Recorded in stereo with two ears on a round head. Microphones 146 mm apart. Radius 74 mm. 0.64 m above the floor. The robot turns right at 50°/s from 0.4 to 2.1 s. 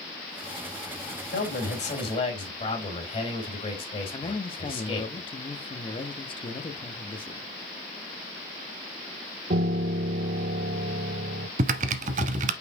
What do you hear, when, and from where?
1.3 s a man speaking: 105° left, 3 m; by 5.1 s 140° left, 3 m
4.1 s a man speaking: 35° left (ahead or behind), 0.9 m
9.5 s a piano: 50° right (ahead or behind), 0.7 m
11.6 s typing on a keyboard: 55° right (ahead or behind), 0.9 m